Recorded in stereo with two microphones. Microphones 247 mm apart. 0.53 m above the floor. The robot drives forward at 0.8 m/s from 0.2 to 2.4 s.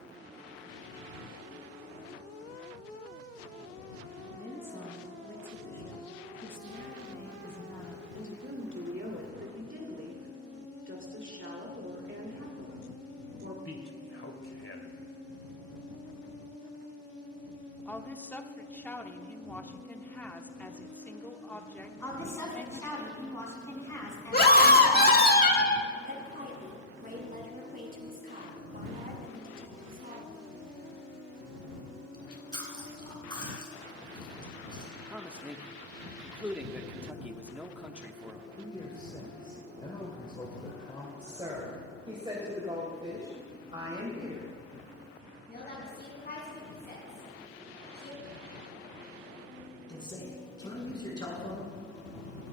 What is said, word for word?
All who suffered shouting in Washington has as its single object. All who suffered shouting in Washington has as its single object. Quietly, wave led her way to the sky, one eye and the sky. Honestly, concluding that Kentucky was no country for a few years since, now consulted a calm. Sir, he said to the goldfish, I am here. You'll have to see Christ what he says. Say, can I use your telephone?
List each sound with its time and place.
4.3 s a woman speaking: 10° left (ahead or behind), 3 m
8.1 s a woman speaking: 55° right (ahead or behind), 1.8 m
13.7 s a man speaking: 60° left (ahead or behind), 1.9 m
17.9 s a woman speaking: 5° left (ahead or behind), 1.0 m
22.0 s a woman speaking: 10° left (ahead or behind), 4.5 m
24.3 s a scream: 40° left (ahead or behind), 1.6 m
26.1 s a woman speaking: 35° right (ahead or behind), 4 m
32.1 s chewing: 20° left (ahead or behind), 3 m
35.1 s a man speaking: 5° right (ahead or behind), 0.9 m
38.5 s a man speaking: 20° left (ahead or behind), 2 m
41.2 s a woman speaking: 20° right (ahead or behind), 3 m
45.5 s a woman speaking: 40° left (ahead or behind), 3.5 m
49.9 s a man speaking: 15° left (ahead or behind), 5 m